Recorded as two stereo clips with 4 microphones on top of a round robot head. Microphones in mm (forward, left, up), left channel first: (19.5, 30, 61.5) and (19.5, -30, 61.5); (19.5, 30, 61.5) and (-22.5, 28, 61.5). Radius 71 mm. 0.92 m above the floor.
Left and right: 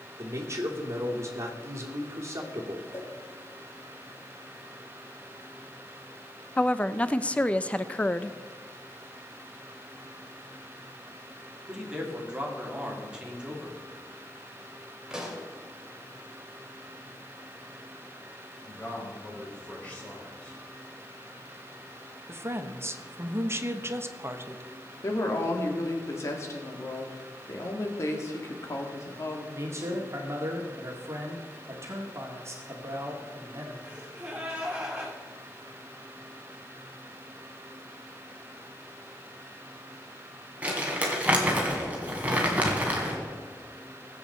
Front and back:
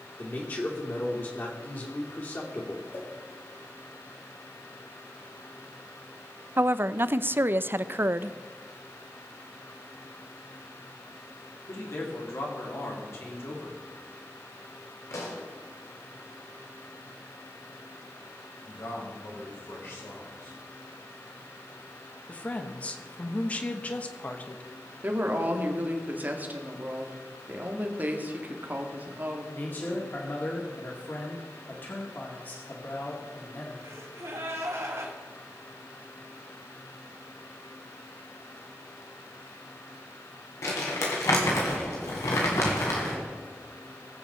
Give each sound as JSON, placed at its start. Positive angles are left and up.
{"t": 0.2, "sound": "a man speaking", "azimuth_deg": -50, "distance_m": 2.5}
{"t": 2.9, "sound": "a whoosh", "azimuth_deg": 40, "distance_m": 2.5}
{"t": 6.6, "sound": "a woman speaking", "azimuth_deg": 155, "distance_m": 0.5}
{"t": 11.7, "sound": "a man speaking", "azimuth_deg": -15, "distance_m": 3.0}
{"t": 15.1, "sound": "a pop", "azimuth_deg": -10, "distance_m": 2.5}
{"t": 18.6, "sound": "a man speaking", "azimuth_deg": 25, "distance_m": 6.0}
{"t": 22.3, "sound": "a woman speaking", "azimuth_deg": -50, "distance_m": 1.2}
{"t": 25.0, "sound": "a woman speaking", "azimuth_deg": 135, "distance_m": 2.0}
{"t": 29.5, "sound": "a man speaking", "azimuth_deg": -50, "distance_m": 2.0}
{"t": 33.8, "sound": "a gasp", "azimuth_deg": -165, "distance_m": 2.0}
{"t": 40.6, "sound": "crumpling", "azimuth_deg": -20, "distance_m": 2.5}